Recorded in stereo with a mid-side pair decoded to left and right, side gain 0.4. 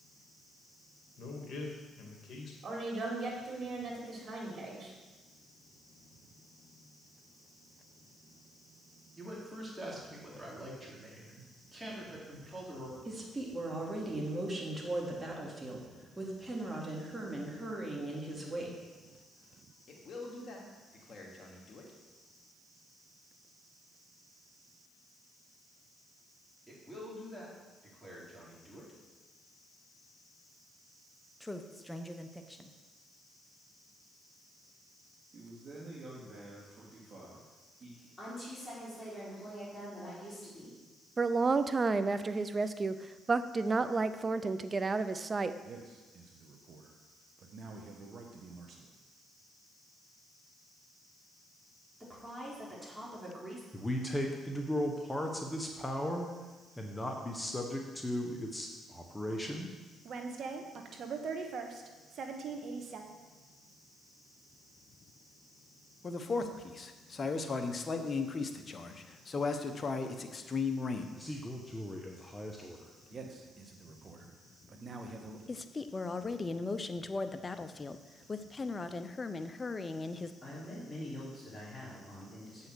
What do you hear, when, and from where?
1.2 s a man speaking: 60° left, 2.5 m
2.6 s a woman speaking: 50° right, 4 m
9.2 s a man speaking: 15° right, 4 m
13.1 s a woman speaking: 20° right, 2.5 m
19.9 s a man speaking: 50° left, 2.5 m
26.7 s a man speaking: straight ahead, 4.5 m
31.4 s a woman speaking: 10° left, 0.9 m
35.3 s a man speaking: 45° right, 3 m
38.2 s a woman speaking: 15° left, 4.5 m
41.2 s a woman speaking: 35° right, 0.6 m
45.6 s a man speaking: 55° right, 1.2 m
52.0 s a woman speaking: 10° right, 4 m
53.7 s a man speaking: 10° left, 1.2 m
60.0 s a woman speaking: 65° right, 1.3 m
66.0 s a man speaking: 40° left, 1.0 m
71.2 s a man speaking: 10° left, 1.0 m
73.1 s a man speaking: 45° right, 1.5 m
75.5 s a woman speaking: 30° left, 0.6 m
80.4 s a man speaking: 10° left, 3.5 m